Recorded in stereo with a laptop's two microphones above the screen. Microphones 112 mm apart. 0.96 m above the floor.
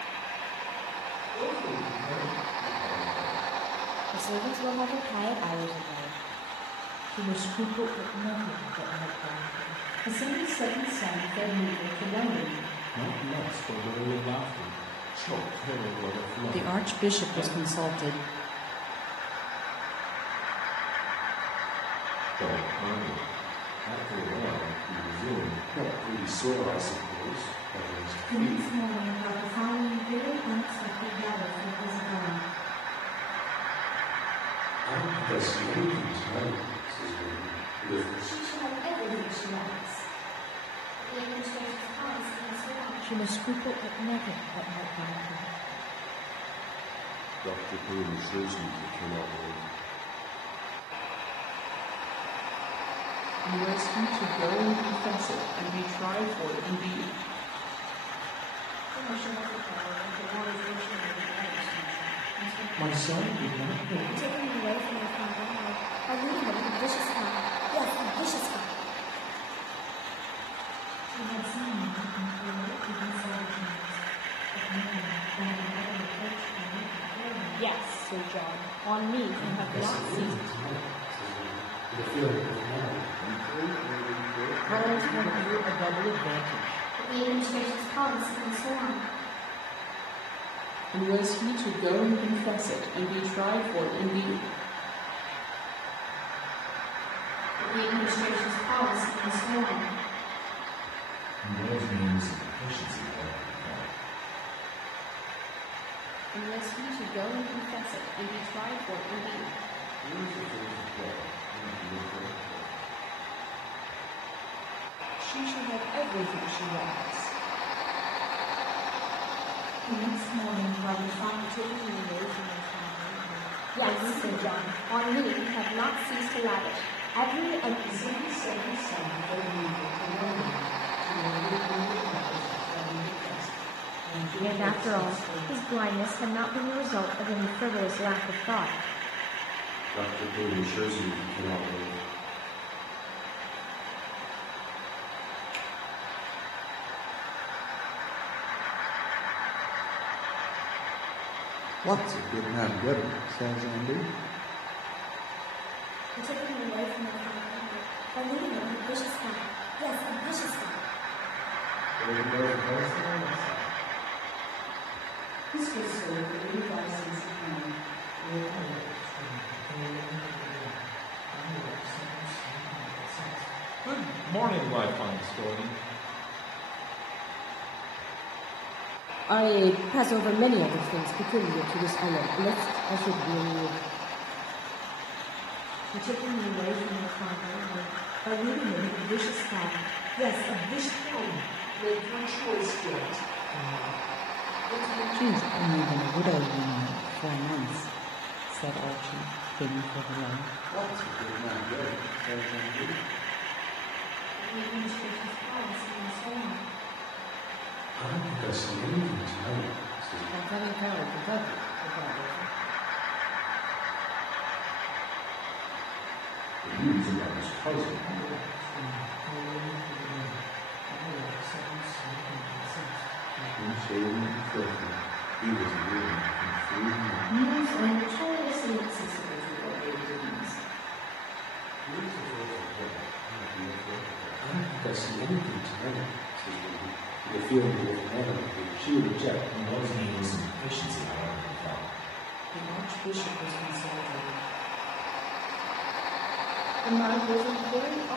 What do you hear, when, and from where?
1.3 s a man speaking: 75° right (ahead or behind), 3.5 m
4.1 s a woman speaking: 60° right (ahead or behind), 0.5 m
7.1 s a woman speaking: 50° right (ahead or behind), 1.2 m
10.1 s a woman speaking: 60° right (ahead or behind), 1.5 m
12.9 s a man speaking: 50° left (ahead or behind), 0.8 m
16.5 s a woman speaking: 10° right (ahead or behind), 0.7 m
22.4 s a man speaking: 80° right, 2.5 m
25.8 s a man speaking: centre (ahead or behind), 1.7 m
28.3 s a woman speaking: 85° right, 3 m
34.9 s a man speaking: 20° right (ahead or behind), 3 m
38.2 s a woman speaking: 25° left (ahead or behind), 2.5 m
41.0 s a woman speaking: 45° right (ahead or behind), 3 m
43.0 s a woman speaking: 70° left (ahead or behind), 0.5 m
47.4 s a man speaking: 40° left (ahead or behind), 0.8 m
53.5 s a woman speaking: 5° right (ahead or behind), 1.4 m
59.0 s a woman speaking: 55° right (ahead or behind), 1.6 m
62.8 s a woman speaking: 45° right (ahead or behind), 1.2 m
64.1 s a woman speaking: 30° left (ahead or behind), 0.8 m
71.1 s a woman speaking: centre (ahead or behind), 3 m
77.6 s a woman speaking: 65° left (ahead or behind), 0.7 m
79.3 s a man speaking: 30° right (ahead or behind), 3.5 m
83.2 s a man speaking: 60° left (ahead or behind), 1.1 m
84.6 s a man speaking: 15° right (ahead or behind), 0.9 m
87.0 s a woman speaking: 15° left (ahead or behind), 1.5 m
90.9 s a woman speaking: 45° right (ahead or behind), 1.1 m
97.6 s a woman speaking: 20° right (ahead or behind), 3.5 m
101.4 s a man speaking: 15° left (ahead or behind), 3 m
106.3 s a woman speaking: 10° right (ahead or behind), 0.6 m
110.0 s a man speaking: 15° right (ahead or behind), 1.3 m
115.2 s a woman speaking: 15° right (ahead or behind), 0.7 m
119.9 s a woman speaking: 55° right (ahead or behind), 2 m
121.4 s a woman speaking: 55° left (ahead or behind), 0.9 m
123.8 s a woman speaking: 30° left (ahead or behind), 0.9 m
127.8 s a woman speaking: 75° right (ahead or behind), 3.5 m
134.4 s a woman speaking: 20° right (ahead or behind), 0.6 m
139.9 s a man speaking: 5° right (ahead or behind), 2.5 m
145.5 s a finger snap: 55° left (ahead or behind), 1.1 m
151.8 s a man speaking: 25° left (ahead or behind), 0.7 m
156.2 s a woman speaking: 35° right (ahead or behind), 1.0 m
162.0 s a man speaking: 70° right (ahead or behind), 3 m
165.5 s a woman speaking: 20° left (ahead or behind), 1.4 m
168.5 s a man speaking: 85° right, 3 m
173.8 s a man speaking: 10° left (ahead or behind), 0.9 m
179.3 s a woman speaking: 35° left (ahead or behind), 0.5 m
185.9 s a woman speaking: 5° right (ahead or behind), 0.7 m
191.0 s a woman speaking: 10° right (ahead or behind), 2 m
195.1 s a woman speaking: 70° left (ahead or behind), 0.5 m
200.7 s a man speaking: 35° left (ahead or behind), 1.5 m
204.4 s a woman speaking: 60° right (ahead or behind), 2.5 m
208.0 s a man speaking: 10° right (ahead or behind), 1.7 m
210.3 s a man speaking: 50° right (ahead or behind), 0.8 m
216.6 s a man speaking: 55° right (ahead or behind), 3 m
218.0 s a man speaking: 40° right (ahead or behind), 2 m
223.6 s a man speaking: centre (ahead or behind), 1.7 m
227.3 s a woman speaking: 40° right (ahead or behind), 3 m
231.8 s a man speaking: centre (ahead or behind), 4 m
234.4 s a man speaking: 50° left (ahead or behind), 1.5 m
239.5 s a man speaking: 65° left (ahead or behind), 2 m
242.5 s a woman speaking: 65° left (ahead or behind), 1.6 m
246.8 s a woman speaking: 30° right (ahead or behind), 0.8 m